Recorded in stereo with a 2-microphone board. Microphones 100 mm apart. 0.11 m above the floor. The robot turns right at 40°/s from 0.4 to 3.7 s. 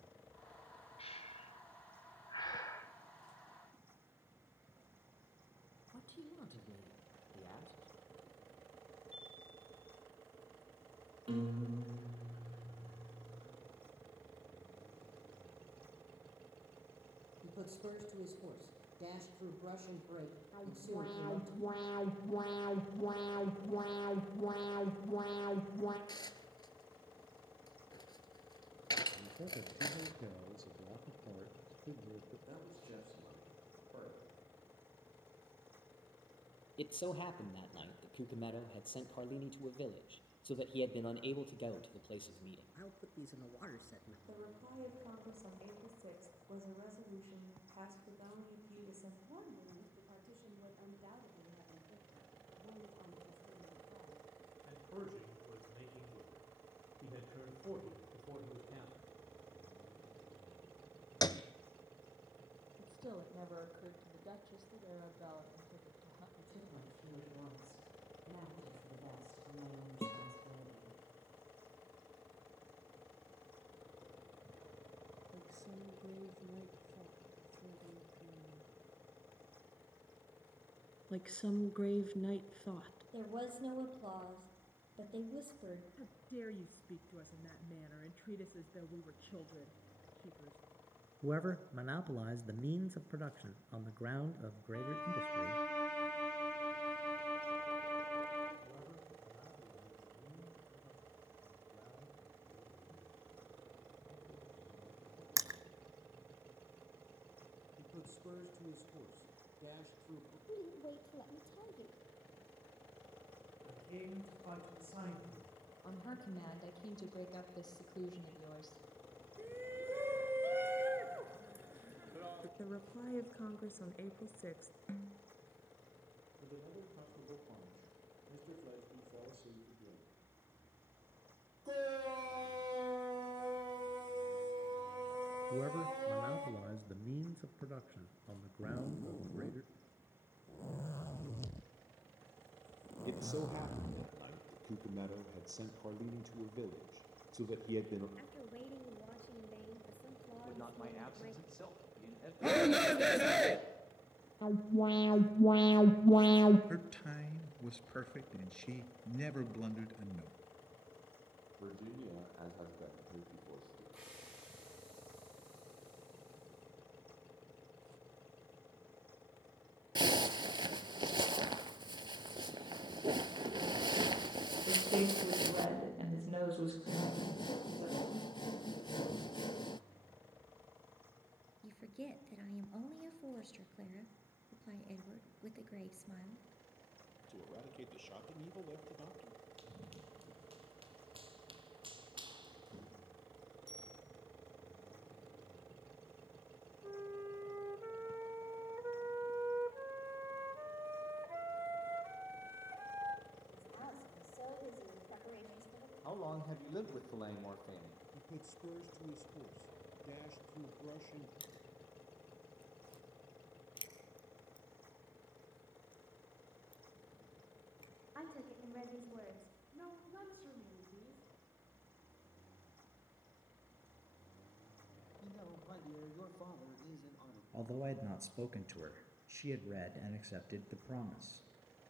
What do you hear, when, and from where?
1.0 s breathing: 80° left, 1.9 m; by 2.9 s 25° left (ahead or behind), 1.9 m
5.9 s a man speaking: 25° left (ahead or behind), 3.5 m
9.1 s a chime: 10° right (ahead or behind), 8 m
11.3 s a guitar: 60° right (ahead or behind), 8 m
17.4 s a man speaking: 75° right (ahead or behind), 4.5 m
20.5 s an alarm: 45° left (ahead or behind), 4 m
26.1 s dishes clattering: 45° left (ahead or behind), 1.1 m
29.1 s a man speaking: 40° right (ahead or behind), 2.0 m
32.5 s a man speaking: 60° right (ahead or behind), 7.5 m
36.8 s a man speaking: 60° left (ahead or behind), 2 m
42.8 s a man speaking: 25° left (ahead or behind), 1.7 m
44.3 s a woman speaking: 75° right (ahead or behind), 7 m
49.2 s a woman speaking: 70° right (ahead or behind), 6 m
54.6 s a man speaking: 45° right (ahead or behind), 7 m
61.2 s a piano: 45° left (ahead or behind), 0.9 m
62.8 s a woman speaking: 50° right (ahead or behind), 3 m
66.4 s a woman speaking: 80° right, 9.5 m
70.0 s a guitar: 30° left (ahead or behind), 1.5 m
75.3 s a woman speaking: 35° right (ahead or behind), 1.9 m
81.1 s a woman speaking: 10° left (ahead or behind), 1.1 m
83.1 s a woman speaking: 55° right (ahead or behind), 4 m
86.0 s a woman speaking: 20° left (ahead or behind), 1.2 m
91.2 s a man speaking: 25° right (ahead or behind), 1.1 m
94.7 s a violin: 5° left (ahead or behind), 3.5 m
98.6 s a man speaking: 5° left (ahead or behind), 6.5 m
105.4 s crushing: 35° right (ahead or behind), 0.8 m
107.8 s a man speaking: 30° right (ahead or behind), 3.5 m
110.5 s a woman speaking: 40° left (ahead or behind), 3 m
113.7 s a man speaking: 70° right (ahead or behind), 9 m
115.8 s a woman speaking: 40° left (ahead or behind), 5.5 m
119.4 s a shout: 25° right (ahead or behind), 1.1 m
122.6 s a woman speaking: 20° left (ahead or behind), 1.6 m
124.9 s a snare drum: 25° left (ahead or behind), 1.0 m
126.4 s a man speaking: 75° right (ahead or behind), 6 m
131.7 s a shout: 40° right (ahead or behind), 7 m
135.5 s a man speaking: 20° right (ahead or behind), 1.3 m
138.6 s a zipper: 25° left (ahead or behind), 0.8 m
143.1 s a man speaking: 40° right (ahead or behind), 1.9 m
148.2 s a woman speaking: 15° left (ahead or behind), 2.5 m
150.4 s a man speaking: 10° left (ahead or behind), 5 m
152.4 s a shout: 5° right (ahead or behind), 1.5 m
154.4 s an alarm: 50° left (ahead or behind), 1.7 m
156.7 s a man speaking: 5° left (ahead or behind), 1.5 m
161.6 s a man speaking: 60° right (ahead or behind), 5 m
163.9 s a hiss: 10° right (ahead or behind), 9 m
169.9 s a zipper: 50° right (ahead or behind), 0.9 m
174.7 s a woman speaking: 80° right, 8.5 m
176.9 s sawing: 55° left (ahead or behind), 0.6 m
181.6 s a woman speaking: centre (ahead or behind), 2 m
187.3 s a man speaking: centre (ahead or behind), 2.5 m
189.6 s running footsteps: 80° right, 3.5 m; by 192.9 s 45° right (ahead or behind), 3 m
193.7 s a bicycle bell: 45° left (ahead or behind), 4.5 m
196.8 s a flute: 25° right (ahead or behind), 1.5 m
203.5 s a woman speaking: 75° left (ahead or behind), 7.5 m
206.0 s a man speaking: 45° left (ahead or behind), 4 m
208.1 s a man speaking: 30° left (ahead or behind), 1.8 m
211.4 s crushing: 55° left (ahead or behind), 2.0 m
218.2 s a woman speaking: 15° right (ahead or behind), 6.5 m
219.7 s a woman speaking: 20° right (ahead or behind), 6.5 m
225.2 s a man speaking: 40° left (ahead or behind), 4.5 m
227.5 s a man speaking: 30° right (ahead or behind), 2.0 m